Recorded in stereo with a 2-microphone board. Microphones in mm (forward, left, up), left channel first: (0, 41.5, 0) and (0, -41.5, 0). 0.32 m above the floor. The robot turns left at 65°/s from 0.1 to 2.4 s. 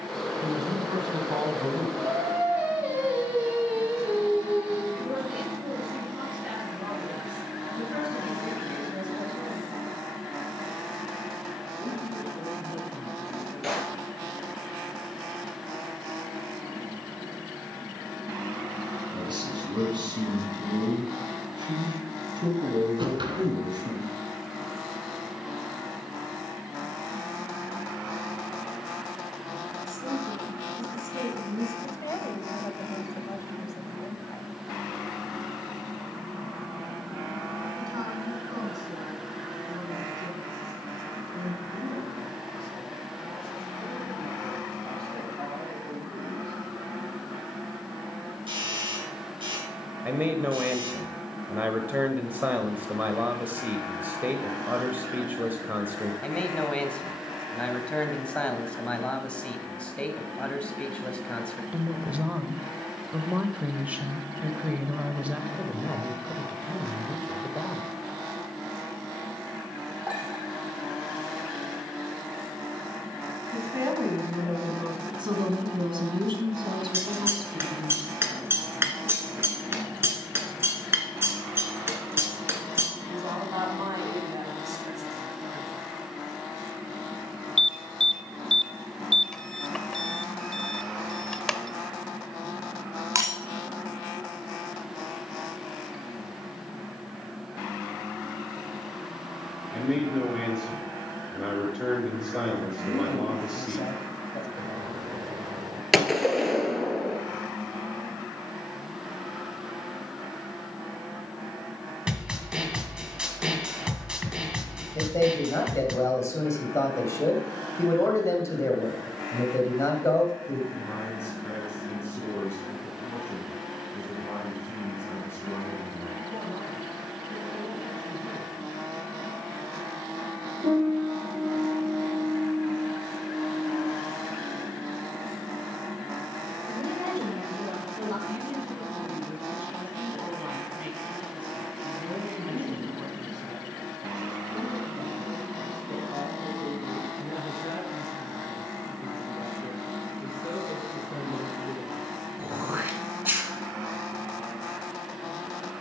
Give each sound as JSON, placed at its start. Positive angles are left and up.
{"t": 0.4, "sound": "a man speaking", "azimuth_deg": -45, "distance_m": 2.0}
{"t": 2.0, "sound": "singing", "side_deg": -45, "distance_m": 3.5}
{"t": 4.9, "sound": "a woman speaking", "side_deg": -10, "distance_m": 7.5}
{"t": 11.8, "sound": "a man speaking", "side_deg": 70, "distance_m": 3.0}
{"t": 13.2, "sound": "a drawer", "side_deg": 0, "distance_m": 3.5}
{"t": 19.1, "sound": "a man speaking", "side_deg": -60, "distance_m": 3.0}
{"t": 23.0, "sound": "a whoosh", "side_deg": -65, "distance_m": 1.9}
{"t": 29.9, "sound": "a woman speaking", "side_deg": -45, "distance_m": 3.5}
{"t": 31.8, "sound": "a woman speaking", "side_deg": 40, "distance_m": 1.3}
{"t": 37.8, "sound": "a woman speaking", "side_deg": -45, "distance_m": 3.0}
{"t": 41.6, "sound": "a man speaking", "side_deg": -45, "distance_m": 5.0}
{"t": 48.5, "sound": "a doorbell", "side_deg": -70, "distance_m": 6.5}
{"t": 50.0, "sound": "a man speaking", "side_deg": -20, "distance_m": 0.9}
{"t": 56.2, "sound": "a man speaking", "side_deg": 15, "distance_m": 1.6}
{"t": 61.7, "sound": "a woman speaking", "side_deg": -15, "distance_m": 1.0}
{"t": 65.5, "sound": "a man speaking", "side_deg": 25, "distance_m": 1.0}
{"t": 70.1, "sound": "a clink", "side_deg": -15, "distance_m": 7.5}
{"t": 73.5, "sound": "a woman speaking", "side_deg": -30, "distance_m": 3.0}
{"t": 75.2, "sound": "a woman speaking", "side_deg": -65, "distance_m": 2.5}
{"t": 76.9, "sound": "scissors", "side_deg": -30, "distance_m": 2.0}
{"t": 83.0, "sound": "a woman speaking", "side_deg": -45, "distance_m": 2.5}
{"t": 87.6, "sound": "an alarm", "side_deg": 5, "distance_m": 0.6}
{"t": 93.2, "sound": "breaking glass", "side_deg": -35, "distance_m": 2.0}
{"t": 99.7, "sound": "a man speaking", "side_deg": 0, "distance_m": 5.0}
{"t": 102.8, "sound": "a man speaking", "side_deg": 55, "distance_m": 1.7}
{"t": 104.6, "sound": "a microwave", "side_deg": -50, "distance_m": 1.0}
{"t": 105.9, "sound": "a gunshot", "side_deg": 0, "distance_m": 1.6}
{"t": 112.1, "sound": "a snare drum", "side_deg": -10, "distance_m": 1.7}
{"t": 115.0, "sound": "a man speaking", "side_deg": 35, "distance_m": 2.0}
{"t": 120.7, "sound": "a man speaking", "side_deg": 30, "distance_m": 5.0}
{"t": 126.2, "sound": "a man speaking", "side_deg": 20, "distance_m": 4.5}
{"t": 130.6, "sound": "a piano", "side_deg": -70, "distance_m": 5.5}
{"t": 136.7, "sound": "a woman speaking", "side_deg": -65, "distance_m": 7.5}
{"t": 138.3, "sound": "a woman speaking", "side_deg": -20, "distance_m": 3.0}
{"t": 142.4, "sound": "a man speaking", "side_deg": -50, "distance_m": 3.0}
{"t": 147.2, "sound": "a man speaking", "side_deg": 45, "distance_m": 5.0}
{"t": 152.4, "sound": "throat clearing", "side_deg": -20, "distance_m": 1.9}